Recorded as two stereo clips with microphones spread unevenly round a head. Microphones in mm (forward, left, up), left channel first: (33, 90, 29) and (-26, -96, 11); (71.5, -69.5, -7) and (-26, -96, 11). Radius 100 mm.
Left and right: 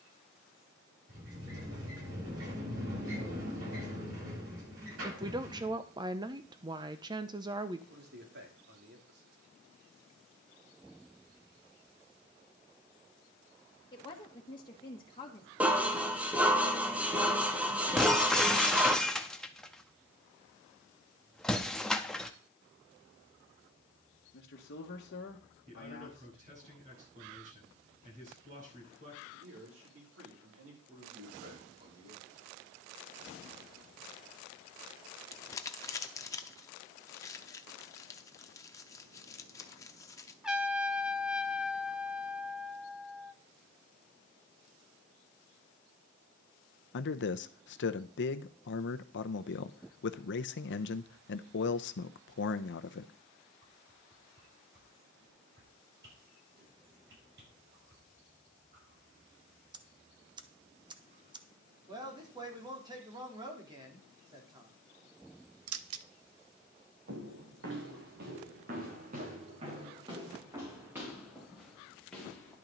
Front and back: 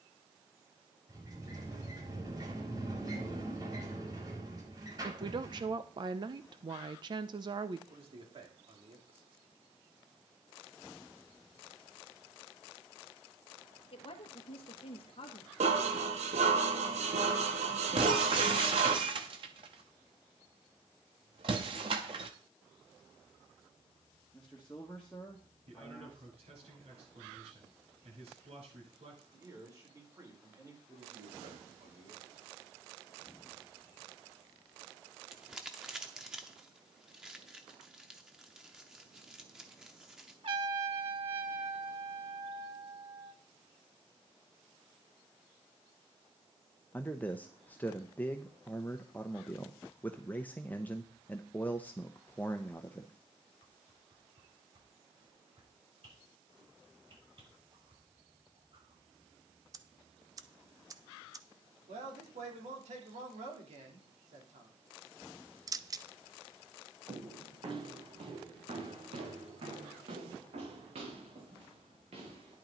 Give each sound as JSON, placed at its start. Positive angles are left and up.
{"t": 1.1, "sound": "a sliding door", "azimuth_deg": -120, "distance_m": 7.5}
{"t": 5.0, "sound": "a woman speaking", "azimuth_deg": -150, "distance_m": 0.7}
{"t": 7.9, "sound": "a man speaking", "azimuth_deg": -135, "distance_m": 3.0}
{"t": 13.9, "sound": "a woman speaking", "azimuth_deg": 5, "distance_m": 1.2}
{"t": 15.6, "sound": "dishes clattering", "azimuth_deg": 170, "distance_m": 1.1}
{"t": 18.0, "sound": "breaking glass", "azimuth_deg": 155, "distance_m": 0.7}
{"t": 24.3, "sound": "a man speaking", "azimuth_deg": 95, "distance_m": 1.4}
{"t": 25.7, "sound": "a man speaking", "azimuth_deg": -160, "distance_m": 8.5}
{"t": 29.3, "sound": "a man speaking", "azimuth_deg": -115, "distance_m": 5.0}
{"t": 30.9, "sound": "a man speaking", "azimuth_deg": -175, "distance_m": 8.0}
{"t": 35.3, "sound": "crumpling", "azimuth_deg": 130, "distance_m": 0.6}
{"t": 40.4, "sound": "a trumpet", "azimuth_deg": 165, "distance_m": 1.1}
{"t": 46.9, "sound": "a man speaking", "azimuth_deg": 85, "distance_m": 0.8}
{"t": 53.6, "sound": "a whoosh", "azimuth_deg": -140, "distance_m": 5.5}
{"t": 59.7, "sound": "ticking", "azimuth_deg": -130, "distance_m": 0.8}
{"t": 61.9, "sound": "a man speaking", "azimuth_deg": -175, "distance_m": 3.5}
{"t": 65.7, "sound": "keys jangling", "azimuth_deg": -120, "distance_m": 0.7}
{"t": 67.1, "sound": "footsteps", "azimuth_deg": -135, "distance_m": 4.5}